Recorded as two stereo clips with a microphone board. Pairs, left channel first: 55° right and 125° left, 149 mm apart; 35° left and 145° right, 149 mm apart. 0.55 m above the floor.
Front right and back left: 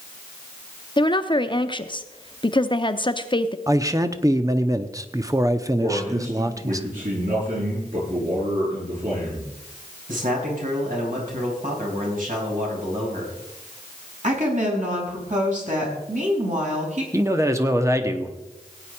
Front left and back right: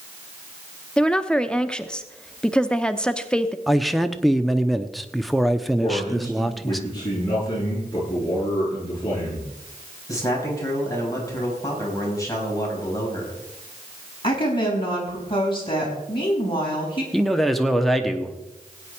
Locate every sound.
1.0 s a woman speaking: 45° right, 0.8 m
3.7 s a man speaking: 125° left, 0.7 m
5.8 s a man speaking: 95° left, 7.5 m
10.1 s a man speaking: 100° left, 5 m
14.2 s a woman speaking: 90° left, 5 m
17.1 s a man speaking: 120° left, 1.1 m